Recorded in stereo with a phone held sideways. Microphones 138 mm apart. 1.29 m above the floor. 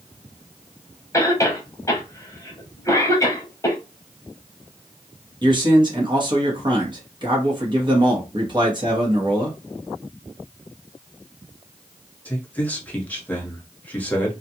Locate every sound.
1.1 s a cough: 20° left (ahead or behind), 0.7 m
5.4 s a man speaking: 35° right (ahead or behind), 1.0 m
12.2 s a man speaking: 10° left (ahead or behind), 1.2 m